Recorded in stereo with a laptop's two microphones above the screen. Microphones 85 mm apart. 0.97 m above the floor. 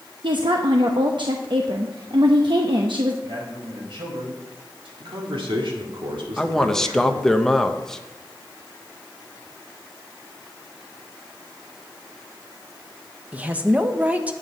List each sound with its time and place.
0.2 s a woman speaking: 65° right (ahead or behind), 0.8 m
3.2 s a man speaking: 85° right, 5 m
5.0 s a man speaking: 80° right, 1.9 m
6.4 s a man speaking: 5° left (ahead or behind), 0.7 m
13.3 s a woman speaking: 20° right (ahead or behind), 1.1 m